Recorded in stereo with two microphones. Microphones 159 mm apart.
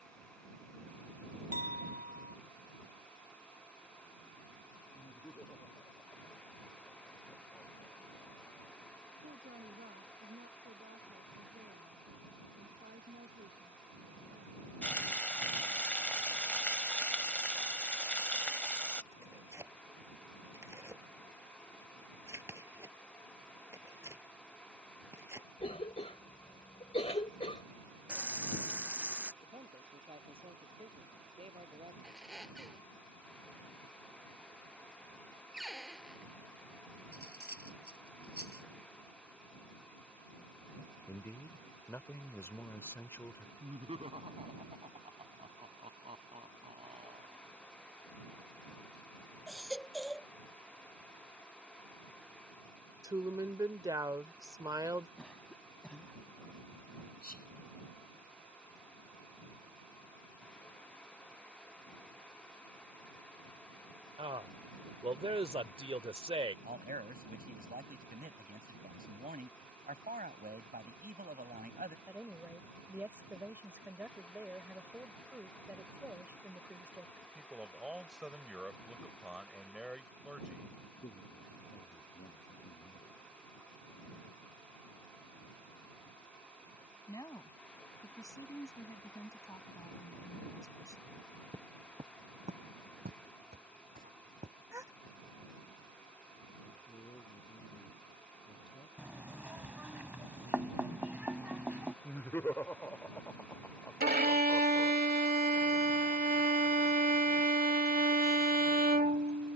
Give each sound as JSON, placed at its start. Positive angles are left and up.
{"t": 1.5, "sound": "a clink", "side_deg": -55}
{"t": 4.9, "sound": "laughter", "side_deg": 20}
{"t": 9.2, "sound": "a woman speaking", "side_deg": -65}
{"t": 14.8, "sound": "frying", "side_deg": 10}
{"t": 19.1, "sound": "tearing paper", "side_deg": -15}
{"t": 25.6, "sound": "a cough", "side_deg": 40}
{"t": 28.1, "sound": "a running tap", "side_deg": -5}
{"t": 29.4, "sound": "a man speaking", "side_deg": -35}
{"t": 32.0, "sound": "a squeak", "side_deg": 0}
{"t": 37.1, "sound": "cutlery clinking", "side_deg": -75}
{"t": 41.1, "sound": "a man speaking", "side_deg": 15}
{"t": 43.6, "sound": "laughter", "side_deg": -40}
{"t": 49.5, "sound": "a baby crying", "side_deg": 0}
{"t": 53.0, "sound": "a woman speaking", "side_deg": -20}
{"t": 55.2, "sound": "a cough", "side_deg": 5}
{"t": 57.2, "sound": "whispering", "side_deg": 65}
{"t": 64.2, "sound": "a man speaking", "side_deg": -35}
{"t": 66.7, "sound": "a man speaking", "side_deg": -60}
{"t": 72.1, "sound": "a woman speaking", "side_deg": -15}
{"t": 77.3, "sound": "a man speaking", "side_deg": -5}
{"t": 81.0, "sound": "a man speaking", "side_deg": 70}
{"t": 87.1, "sound": "a woman speaking", "side_deg": 20}
{"t": 91.1, "sound": "footsteps", "side_deg": -20}
{"t": 94.7, "sound": "a gasp", "side_deg": -20}
{"t": 96.6, "sound": "a man speaking", "side_deg": 30}
{"t": 99.0, "sound": "knocking", "side_deg": -10}
{"t": 102.0, "sound": "laughter", "side_deg": 15}
{"t": 104.0, "sound": "a violin", "side_deg": -65}